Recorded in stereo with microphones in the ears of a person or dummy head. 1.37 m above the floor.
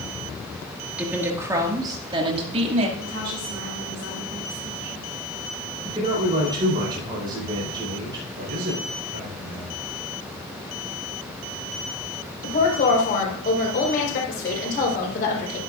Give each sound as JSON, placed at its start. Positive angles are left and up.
{"t": 1.0, "sound": "a woman speaking", "side_deg": -10, "distance_m": 2.0}
{"t": 3.0, "sound": "a woman speaking", "side_deg": -55, "distance_m": 5.0}
{"t": 5.8, "sound": "a man speaking", "side_deg": -30, "distance_m": 5.0}
{"t": 8.3, "sound": "a man speaking", "side_deg": -55, "distance_m": 4.5}
{"t": 12.4, "sound": "a woman speaking", "side_deg": 55, "distance_m": 4.5}